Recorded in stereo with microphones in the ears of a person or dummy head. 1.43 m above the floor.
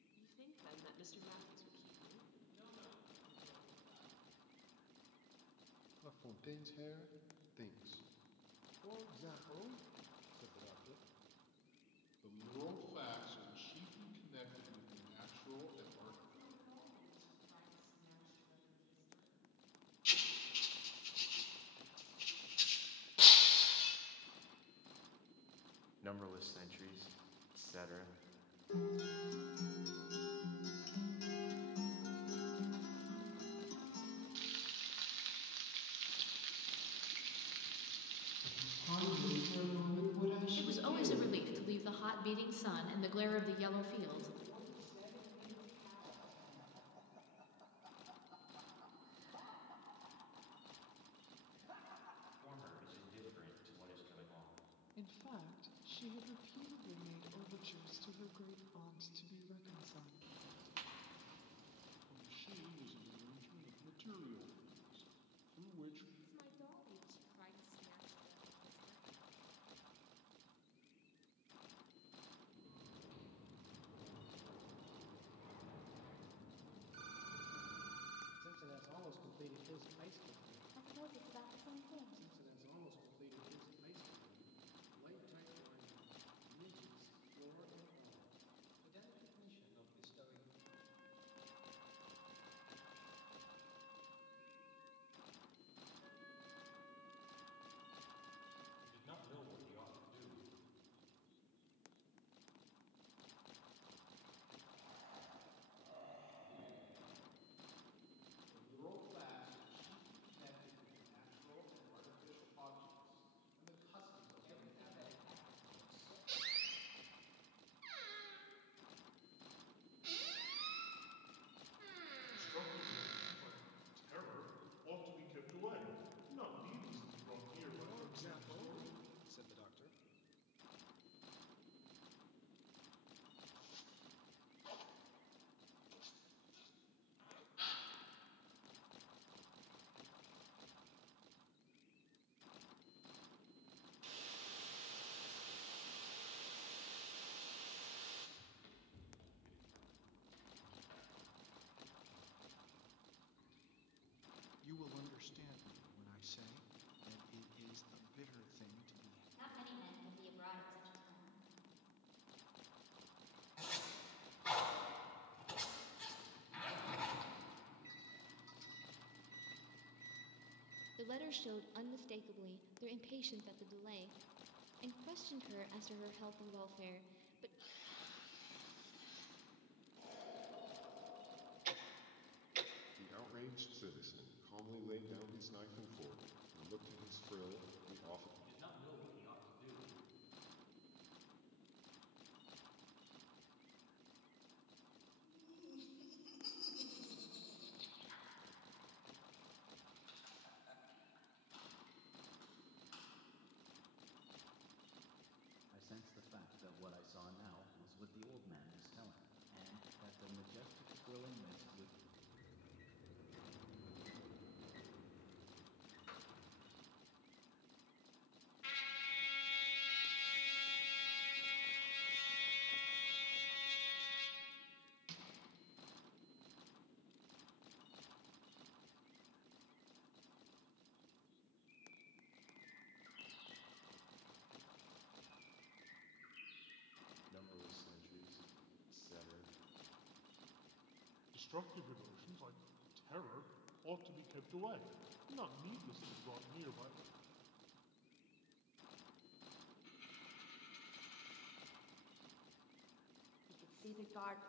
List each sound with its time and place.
0.2 s a woman speaking: 75° left (ahead or behind), 1.4 m
2.5 s a woman speaking: 40° left (ahead or behind), 7 m
6.0 s a man speaking: 20° left (ahead or behind), 1.0 m
8.8 s a man speaking: 30° left (ahead or behind), 0.8 m
12.2 s a man speaking: 35° left (ahead or behind), 2 m
16.2 s a woman speaking: 85° left, 6 m
20.1 s writing: 50° left (ahead or behind), 2 m
23.2 s breaking glass: 30° left (ahead or behind), 0.7 m
26.0 s a man speaking: 5° right (ahead or behind), 0.8 m
28.7 s a guitar: 85° left, 3 m
34.4 s frying: 55° right (ahead or behind), 0.8 m
38.6 s a woman speaking: 45° left (ahead or behind), 6.5 m
40.6 s a woman speaking: 75° left (ahead or behind), 1.8 m
44.4 s a woman speaking: 45° left (ahead or behind), 3.5 m
46.0 s laughter: 20° right (ahead or behind), 1.6 m
52.4 s a man speaking: 15° left (ahead or behind), 5.5 m
55.0 s a woman speaking: 30° left (ahead or behind), 1.2 m
60.2 s ticking: 40° right (ahead or behind), 1.3 m
62.1 s a man speaking: 30° right (ahead or behind), 1.1 m
66.2 s a woman speaking: 55° left (ahead or behind), 1.8 m
72.5 s snoring: 45° left (ahead or behind), 7 m
76.9 s a phone ringing: 30° right (ahead or behind), 1.7 m
78.4 s a man speaking: 10° right (ahead or behind), 1.3 m
80.8 s a woman speaking: 20° left (ahead or behind), 1.1 m
82.1 s a man speaking: 60° right (ahead or behind), 1.5 m
88.8 s a man speaking: 45° left (ahead or behind), 3 m
90.6 s a flute: 40° left (ahead or behind), 5 m
96.0 s a flute: 80° left, 2.5 m
98.8 s a man speaking: 30° left (ahead or behind), 4 m
104.7 s breathing: 30° right (ahead or behind), 1.3 m
108.5 s a man speaking: 50° left (ahead or behind), 6.5 m
114.4 s a man speaking: 70° left (ahead or behind), 3 m
116.3 s a squeak: 50° right (ahead or behind), 0.7 m
122.3 s a man speaking: 65° left (ahead or behind), 4 m
127.9 s a man speaking: 35° left (ahead or behind), 1.1 m
133.6 s a zipper: 30° left (ahead or behind), 1.1 m
137.6 s a gasp: 45° left (ahead or behind), 2.5 m
144.0 s a hiss: 35° right (ahead or behind), 0.5 m
148.4 s running footsteps: 70° left (ahead or behind), 5.5 m; by 155.5 s 80° left, 8.5 m
154.6 s a man speaking: 65° left (ahead or behind), 0.7 m
159.4 s a woman speaking: 45° left (ahead or behind), 6 m
163.6 s a zipper: 10° left (ahead or behind), 3.5 m
167.7 s a microwave: 15° right (ahead or behind), 1.5 m
171.0 s a woman speaking: 40° right (ahead or behind), 0.5 m
177.6 s tearing paper: 20° left (ahead or behind), 1.6 m
180.0 s an explosion: 55° left (ahead or behind), 7 m
181.7 s ticking: 40° right (ahead or behind), 0.6 m
183.0 s a man speaking: 15° right (ahead or behind), 1.1 m
188.4 s a man speaking: 75° left (ahead or behind), 4 m
195.2 s laughter: 45° left (ahead or behind), 6.5 m
199.9 s crushing: 80° left, 5.5 m
205.7 s a man speaking: 20° right (ahead or behind), 0.8 m
212.0 s a sliding door: 55° left (ahead or behind), 0.9 m
218.6 s a trumpet: 70° left (ahead or behind), 1.5 m
225.1 s crushing: 75° right (ahead or behind), 1.4 m
231.7 s a bird: 75° left (ahead or behind), 3.5 m
237.3 s a man speaking: 30° left (ahead or behind), 1.0 m
241.3 s a man speaking: 30° right (ahead or behind), 0.6 m
246.0 s a snare drum: 85° left, 4 m
249.8 s a dropped coin: 65° left (ahead or behind), 5.5 m
253.5 s a woman speaking: 10° left (ahead or behind), 1.2 m